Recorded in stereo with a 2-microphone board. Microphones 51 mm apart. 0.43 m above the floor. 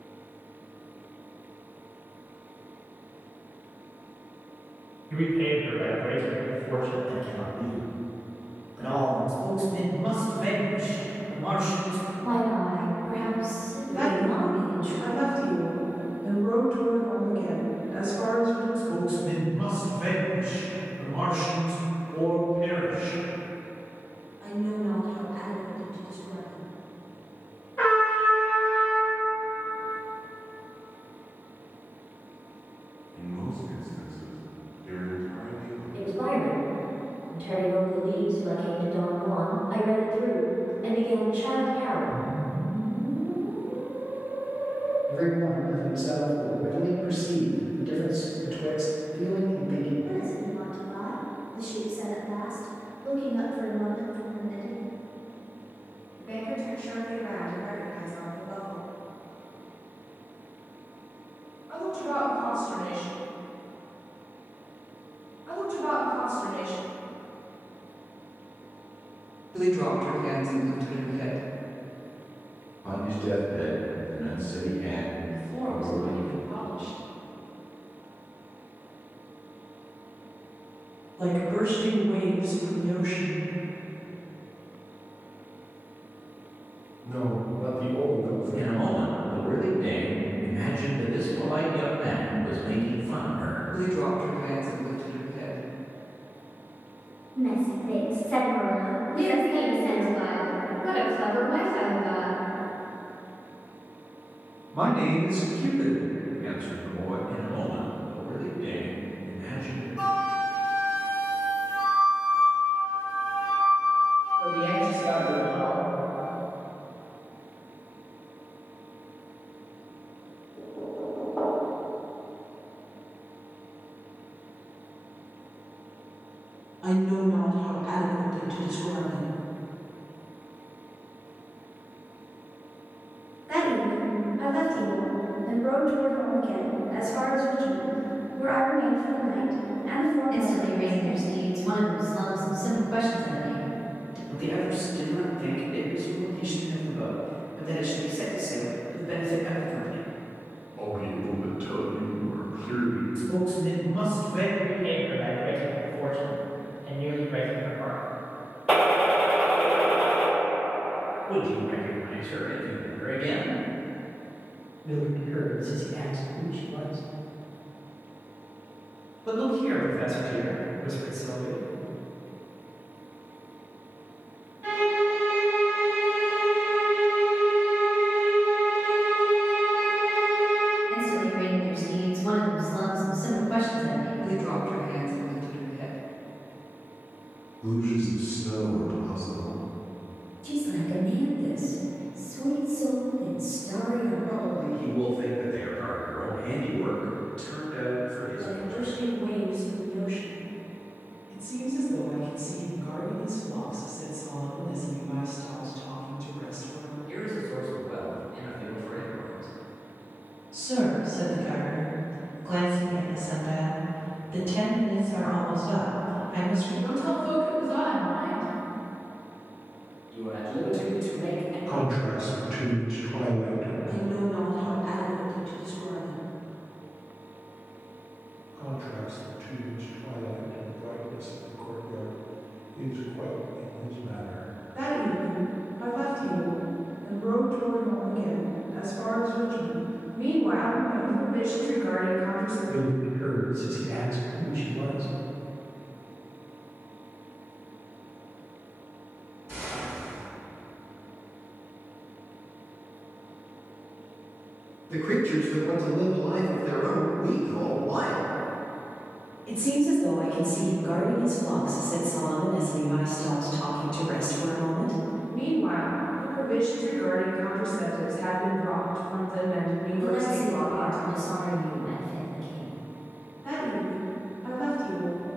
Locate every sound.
5.1 s a man speaking: 45° right (ahead or behind), 1.9 m
7.1 s a man speaking: 10° right (ahead or behind), 0.9 m
9.3 s a man speaking: 15° right (ahead or behind), 0.7 m
12.2 s a woman speaking: 30° right (ahead or behind), 1.3 m
13.9 s a woman speaking: 20° right (ahead or behind), 0.8 m
18.8 s a man speaking: 20° right (ahead or behind), 0.8 m
24.4 s a woman speaking: 40° right (ahead or behind), 1.9 m
27.8 s a trumpet: 40° left (ahead or behind), 0.7 m
33.1 s a man speaking: 25° right (ahead or behind), 1.2 m
35.9 s a woman speaking: 30° right (ahead or behind), 1.9 m
42.1 s a whoosh: 20° right (ahead or behind), 1.3 m
45.1 s a man speaking: 15° right (ahead or behind), 1.2 m
50.0 s a woman speaking: 20° right (ahead or behind), 1.0 m
56.2 s a woman speaking: 25° left (ahead or behind), 0.9 m
61.7 s a woman speaking: 10° right (ahead or behind), 1.4 m
65.5 s a woman speaking: 40° right (ahead or behind), 1.2 m
69.5 s a woman speaking: 10° right (ahead or behind), 0.8 m
72.8 s a man speaking: 30° left (ahead or behind), 1.1 m
75.3 s a woman speaking: 20° right (ahead or behind), 0.8 m
81.2 s a woman speaking: 60° right (ahead or behind), 1.8 m
87.0 s a man speaking: 35° right (ahead or behind), 1.5 m
88.5 s a man speaking: 40° right (ahead or behind), 1.8 m
93.7 s a woman speaking: 40° left (ahead or behind), 1.0 m
97.3 s a woman speaking: 25° left (ahead or behind), 1.1 m
99.2 s a woman speaking: centre (ahead or behind), 0.8 m
104.7 s a man speaking: 25° right (ahead or behind), 1.4 m
107.3 s a man speaking: 20° right (ahead or behind), 1.4 m
110.0 s a flute: 20° right (ahead or behind), 0.6 m
114.4 s a woman speaking: 20° left (ahead or behind), 0.8 m
120.6 s knocking: 10° left (ahead or behind), 0.5 m
126.8 s a woman speaking: 10° right (ahead or behind), 1.1 m
133.5 s a woman speaking: 10° right (ahead or behind), 1.1 m
140.3 s a woman speaking: 15° right (ahead or behind), 1.5 m
144.3 s a man speaking: 30° right (ahead or behind), 0.9 m
150.8 s a man speaking: 30° right (ahead or behind), 0.9 m
153.2 s a man speaking: 15° left (ahead or behind), 1.1 m
154.6 s a man speaking: 5° left (ahead or behind), 1.4 m
158.7 s a gunshot: 10° right (ahead or behind), 1.6 m
161.3 s a man speaking: 10° right (ahead or behind), 1.5 m
164.8 s a man speaking: 25° left (ahead or behind), 1.1 m
169.2 s a man speaking: 5° left (ahead or behind), 0.9 m
174.6 s a violin: 45° right (ahead or behind), 1.2 m
180.9 s a woman speaking: 30° left (ahead or behind), 1.2 m
184.2 s a woman speaking: 55° right (ahead or behind), 1.6 m
187.6 s a man speaking: 25° left (ahead or behind), 0.8 m
190.4 s a woman speaking: 55° right (ahead or behind), 1.9 m
194.2 s a man speaking: 20° left (ahead or behind), 1.0 m
198.4 s a woman speaking: 30° right (ahead or behind), 1.3 m
201.3 s a woman speaking: 20° left (ahead or behind), 0.9 m
207.1 s a man speaking: 10° right (ahead or behind), 1.0 m
210.5 s a woman speaking: 50° right (ahead or behind), 1.9 m
216.8 s a woman speaking: 15° right (ahead or behind), 1.4 m
220.1 s a man speaking: 5° left (ahead or behind), 0.9 m
221.7 s a man speaking: 10° right (ahead or behind), 1.2 m
223.9 s a woman speaking: centre (ahead or behind), 1.1 m
228.6 s a man speaking: 55° right (ahead or behind), 1.7 m
234.7 s a woman speaking: 35° right (ahead or behind), 1.4 m
240.1 s a woman speaking: 45° right (ahead or behind), 1.6 m
242.7 s a man speaking: 60° right (ahead or behind), 1.9 m
249.5 s an explosion: 60° right (ahead or behind), 1.5 m
254.9 s a man speaking: 50° right (ahead or behind), 1.8 m
259.5 s a woman speaking: 20° left (ahead or behind), 0.8 m
265.3 s a woman speaking: 15° left (ahead or behind), 0.7 m
270.0 s a woman speaking: centre (ahead or behind), 1.7 m
273.4 s a woman speaking: 30° left (ahead or behind), 1.0 m